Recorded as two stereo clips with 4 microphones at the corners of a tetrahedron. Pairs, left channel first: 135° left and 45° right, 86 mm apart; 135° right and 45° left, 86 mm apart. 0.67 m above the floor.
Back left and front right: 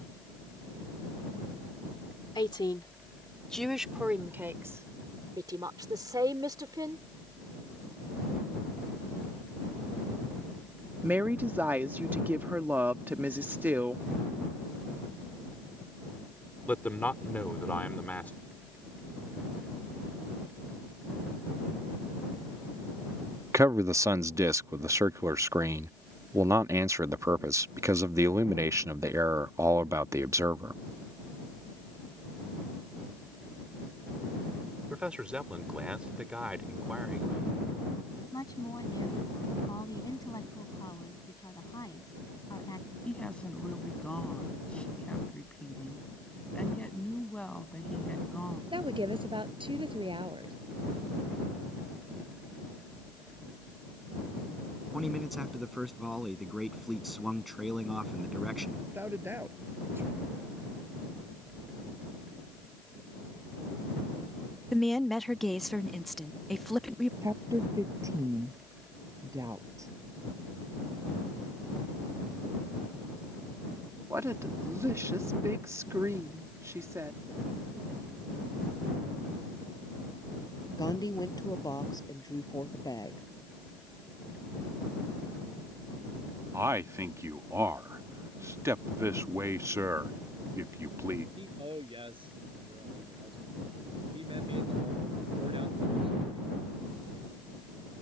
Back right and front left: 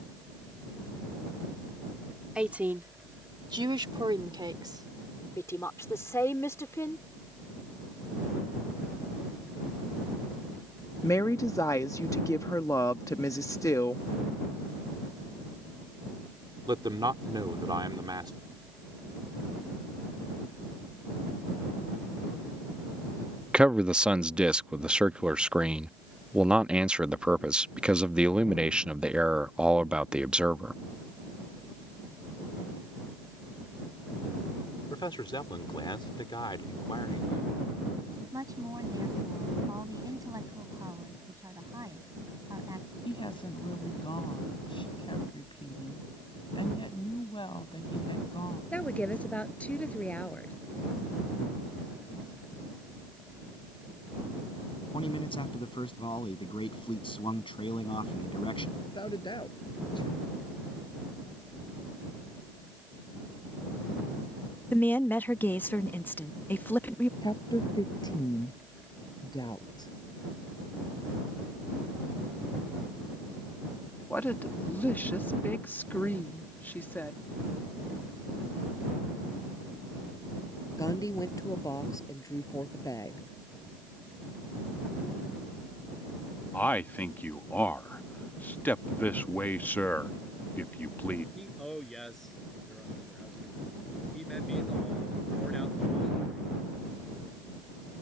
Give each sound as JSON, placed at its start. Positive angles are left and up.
{"t": 2.4, "sound": "a woman speaking", "azimuth_deg": 125}
{"t": 5.4, "sound": "a woman speaking", "azimuth_deg": -80}
{"t": 11.0, "sound": "a woman speaking", "azimuth_deg": -100}
{"t": 16.7, "sound": "a man speaking", "azimuth_deg": 65}
{"t": 23.5, "sound": "a man speaking", "azimuth_deg": -25}
{"t": 34.9, "sound": "a man speaking", "azimuth_deg": -120}
{"t": 38.3, "sound": "a woman speaking", "azimuth_deg": 90}
{"t": 43.0, "sound": "a woman speaking", "azimuth_deg": -150}
{"t": 48.7, "sound": "a woman speaking", "azimuth_deg": -60}
{"t": 54.9, "sound": "a man speaking", "azimuth_deg": -135}
{"t": 58.9, "sound": "a man speaking", "azimuth_deg": -110}
{"t": 64.7, "sound": "a woman speaking", "azimuth_deg": -140}
{"t": 67.2, "sound": "a woman speaking", "azimuth_deg": -100}
{"t": 74.1, "sound": "a woman speaking", "azimuth_deg": -75}
{"t": 80.8, "sound": "a woman speaking", "azimuth_deg": 175}
{"t": 86.5, "sound": "a man speaking", "azimuth_deg": -75}
{"t": 91.3, "sound": "a man speaking", "azimuth_deg": -50}